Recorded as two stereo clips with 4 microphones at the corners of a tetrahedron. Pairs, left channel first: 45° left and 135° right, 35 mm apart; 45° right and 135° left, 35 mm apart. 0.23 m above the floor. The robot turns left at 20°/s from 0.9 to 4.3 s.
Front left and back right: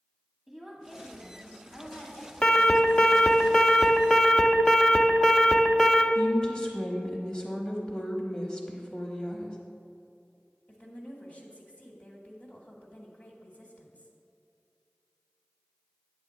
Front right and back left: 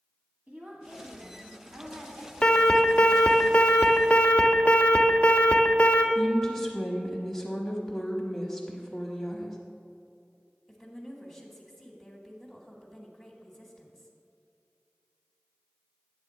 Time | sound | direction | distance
0.5 | a woman speaking | 150° left | 1.5 m
2.4 | an alarm | 5° left | 0.7 m
6.2 | a woman speaking | 30° left | 1.0 m
10.7 | a woman speaking | 40° left | 1.3 m